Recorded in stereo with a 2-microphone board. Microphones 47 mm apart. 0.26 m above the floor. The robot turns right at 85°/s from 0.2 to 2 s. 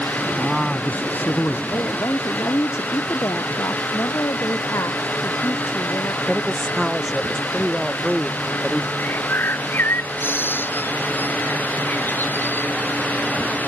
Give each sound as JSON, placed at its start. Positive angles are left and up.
{"t": 0.4, "sound": "a man speaking", "azimuth_deg": -10}
{"t": 1.7, "sound": "a woman speaking", "side_deg": 70}
{"t": 3.9, "sound": "a woman speaking", "side_deg": 85}
{"t": 6.2, "sound": "a woman speaking", "side_deg": 0}
{"t": 9.0, "sound": "a bird", "side_deg": 50}